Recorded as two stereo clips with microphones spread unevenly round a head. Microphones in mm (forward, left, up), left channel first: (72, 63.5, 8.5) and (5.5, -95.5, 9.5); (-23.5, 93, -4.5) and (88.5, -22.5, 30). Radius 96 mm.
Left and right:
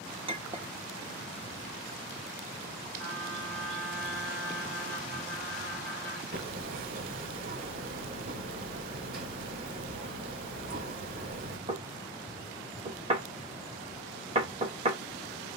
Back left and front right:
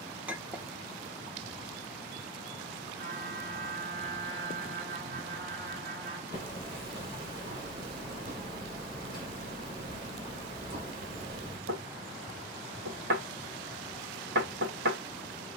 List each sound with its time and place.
0.3 s a clink: 95° right, 0.8 m
3.0 s a trumpet: 95° right, 4 m
6.3 s hammering: 85° right, 2.5 m
11.7 s knocking: 65° right, 1.6 m